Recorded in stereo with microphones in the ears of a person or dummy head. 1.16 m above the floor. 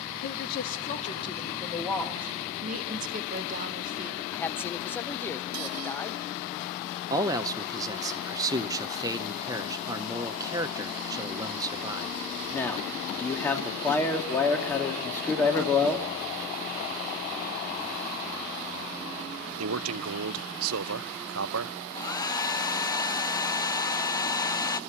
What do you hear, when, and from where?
0.2 s a woman speaking: 65° left (ahead or behind), 1.9 m; by 2.5 s 10° right (ahead or behind), 1.9 m
2.6 s a woman speaking: 40° right (ahead or behind), 1.4 m
4.3 s a man speaking: 5° left (ahead or behind), 0.8 m
7.1 s a man speaking: 15° right (ahead or behind), 0.6 m
12.5 s a man speaking: 15° left (ahead or behind), 2 m
19.6 s a man speaking: 75° right (ahead or behind), 0.5 m
21.9 s a hair dryer: 15° left (ahead or behind), 0.5 m